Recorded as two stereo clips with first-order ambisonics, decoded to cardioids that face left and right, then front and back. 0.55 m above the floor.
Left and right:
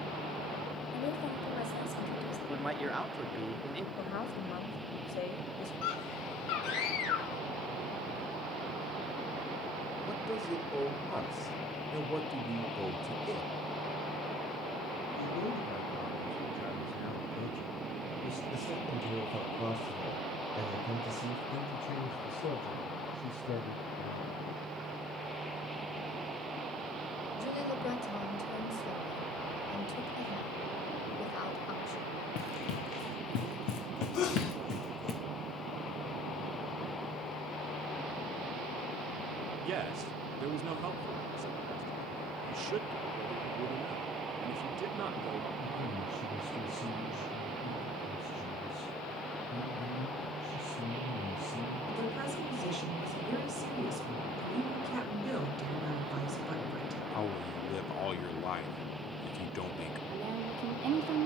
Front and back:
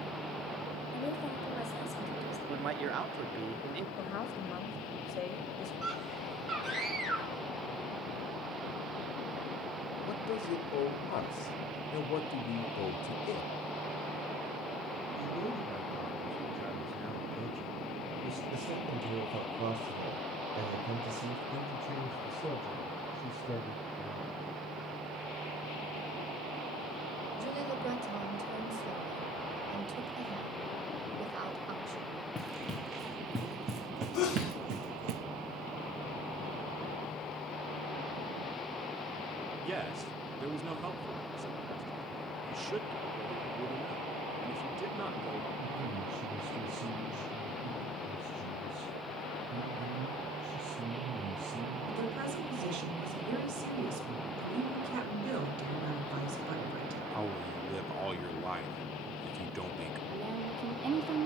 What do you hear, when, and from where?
0.9 s a woman speaking: 85° left, 3.5 m
2.5 s a man speaking: 170° right, 0.7 m
4.0 s a woman speaking: 50° left, 3 m
5.8 s a scream: 110° left, 4 m
10.0 s a man speaking: straight ahead, 1.4 m
15.1 s a man speaking: 115° left, 8.5 m
18.5 s a man speaking: 175° left, 2.5 m
21.5 s a man speaking: 105° left, 10 m
27.4 s a woman speaking: 135° left, 3 m
32.4 s running footsteps: 85° left, 4 m; by 35.1 s 155° left, 3 m
34.1 s a sneeze: 55° left, 6 m
39.6 s a man speaking: 115° right, 0.8 m
45.6 s a man speaking: 145° left, 4.5 m
51.9 s a woman speaking: 175° right, 6 m
57.1 s a man speaking: 110° left, 0.8 m
60.1 s a woman speaking: 130° right, 1.0 m